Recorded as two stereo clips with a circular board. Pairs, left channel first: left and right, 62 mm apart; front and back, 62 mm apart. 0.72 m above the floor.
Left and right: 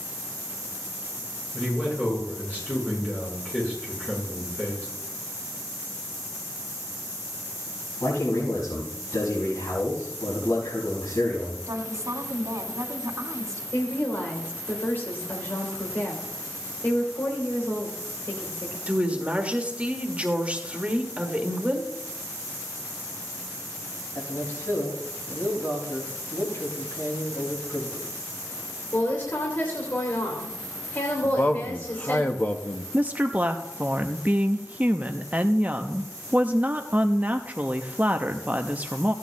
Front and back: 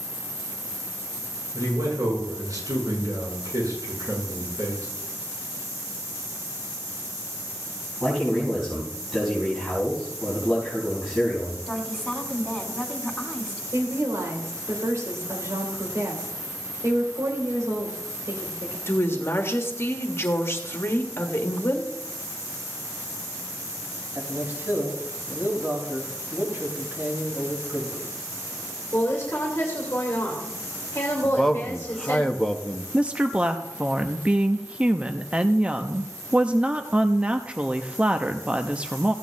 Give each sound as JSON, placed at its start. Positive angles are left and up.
{"t": 1.5, "sound": "a man speaking", "azimuth_deg": 155, "distance_m": 7.5}
{"t": 8.0, "sound": "a man speaking", "azimuth_deg": 90, "distance_m": 5.0}
{"t": 11.7, "sound": "a woman speaking", "azimuth_deg": -95, "distance_m": 2.0}
{"t": 13.7, "sound": "a woman speaking", "azimuth_deg": 145, "distance_m": 3.0}
{"t": 18.9, "sound": "a woman speaking", "azimuth_deg": -30, "distance_m": 1.5}
{"t": 24.1, "sound": "a man speaking", "azimuth_deg": 125, "distance_m": 4.5}
{"t": 28.9, "sound": "a woman speaking", "azimuth_deg": 50, "distance_m": 2.5}
{"t": 31.2, "sound": "a man speaking", "azimuth_deg": 75, "distance_m": 0.9}
{"t": 32.9, "sound": "a woman speaking", "azimuth_deg": -125, "distance_m": 0.6}